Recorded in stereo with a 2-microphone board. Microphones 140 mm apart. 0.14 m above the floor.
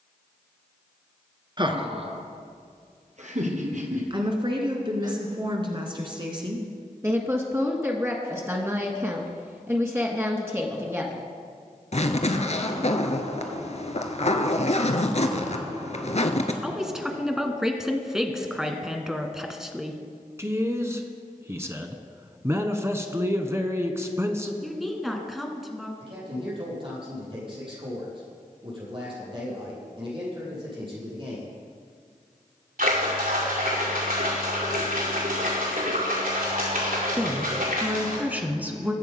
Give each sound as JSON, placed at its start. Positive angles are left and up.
{"t": 1.6, "sound": "laughter", "side_deg": -35, "distance_m": 1.5}
{"t": 4.1, "sound": "a woman speaking", "side_deg": -35, "distance_m": 1.7}
{"t": 7.0, "sound": "a woman speaking", "side_deg": -15, "distance_m": 1.6}
{"t": 11.9, "sound": "a zipper", "side_deg": 50, "distance_m": 1.1}
{"t": 16.6, "sound": "a woman speaking", "side_deg": -5, "distance_m": 1.3}
{"t": 20.4, "sound": "a man speaking", "side_deg": -20, "distance_m": 1.1}
{"t": 24.6, "sound": "a woman speaking", "side_deg": 0, "distance_m": 1.7}
{"t": 26.0, "sound": "a man speaking", "side_deg": -35, "distance_m": 5.0}
{"t": 32.8, "sound": "a splash", "side_deg": -75, "distance_m": 4.5}
{"t": 37.2, "sound": "a woman speaking", "side_deg": -10, "distance_m": 1.4}